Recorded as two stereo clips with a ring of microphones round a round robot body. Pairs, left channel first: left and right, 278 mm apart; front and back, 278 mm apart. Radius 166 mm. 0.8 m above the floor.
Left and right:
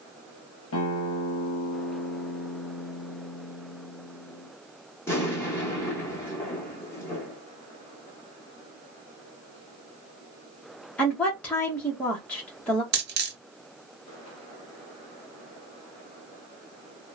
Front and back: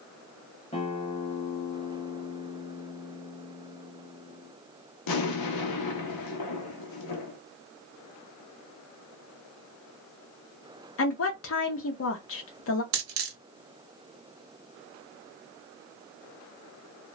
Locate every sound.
0.7 s a guitar: 65° left, 1.0 m
5.1 s an explosion: 10° left, 0.6 m
11.0 s a woman speaking: 5° left, 0.7 m
12.9 s a dropped coin: 140° right, 0.8 m